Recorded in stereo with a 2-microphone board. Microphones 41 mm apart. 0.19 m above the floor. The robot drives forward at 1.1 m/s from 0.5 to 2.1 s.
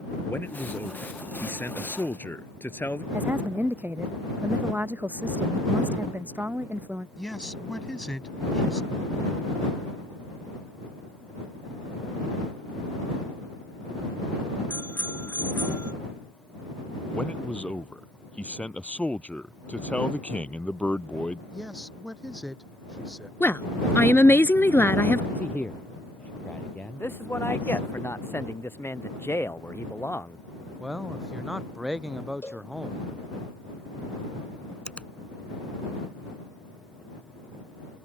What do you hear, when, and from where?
0.3 s a man speaking: 55° left (ahead or behind); by 3.0 s 65° left (ahead or behind)
3.1 s a woman speaking: 55° right (ahead or behind)
7.2 s a man speaking: 20° left (ahead or behind)
14.7 s a bicycle bell: 50° left (ahead or behind)
17.1 s a man speaking: 30° left (ahead or behind)
21.5 s a man speaking: 20° right (ahead or behind)
23.4 s a woman speaking: 60° left (ahead or behind)
25.4 s a man speaking: 40° left (ahead or behind)
27.0 s a man speaking: 80° left
30.8 s a man speaking: 15° right (ahead or behind)
32.4 s a cowbell: 75° left (ahead or behind)
34.9 s a finger snap: 25° left (ahead or behind)